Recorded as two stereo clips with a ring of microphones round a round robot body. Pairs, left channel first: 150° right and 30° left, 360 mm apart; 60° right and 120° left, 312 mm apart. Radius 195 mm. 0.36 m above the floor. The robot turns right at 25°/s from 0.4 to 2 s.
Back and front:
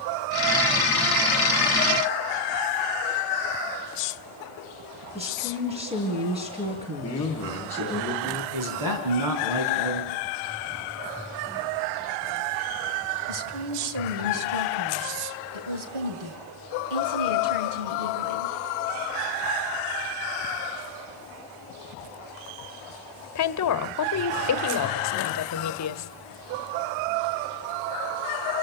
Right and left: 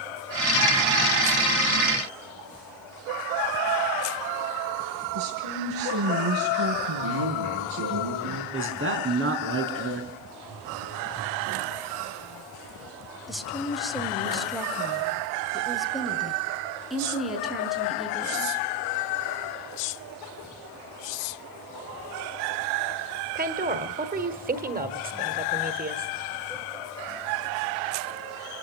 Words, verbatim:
Is that not like her? A strange soul struck us. It was Benedict. Antonia turned to the eagles. Pandora, what were you thinking of? Smiled Prometheus.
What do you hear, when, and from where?
5.2 s a woman speaking: 105° left, 6.5 m
7.0 s a man speaking: 125° left, 4.5 m
8.5 s a man speaking: 70° left, 4.5 m
13.3 s a woman speaking: 30° left, 2.5 m
16.9 s a woman speaking: 30° left, 6.5 m
23.4 s a woman speaking: straight behind, 1.5 m